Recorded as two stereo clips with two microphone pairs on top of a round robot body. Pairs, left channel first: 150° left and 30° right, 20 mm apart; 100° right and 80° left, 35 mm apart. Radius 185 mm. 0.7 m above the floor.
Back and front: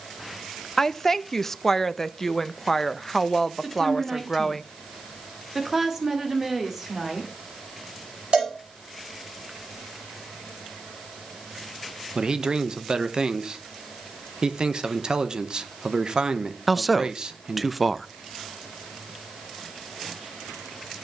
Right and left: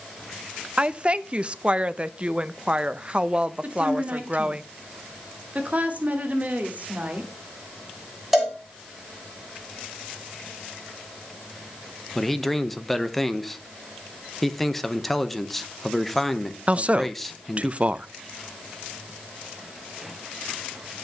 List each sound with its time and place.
0.8 s a woman speaking: 105° left, 0.8 m
3.6 s a woman speaking: 45° left, 2 m
8.3 s a cowbell: straight ahead, 6.5 m
12.2 s a man speaking: 5° right, 1.1 m
16.7 s a man speaking: 70° left, 0.6 m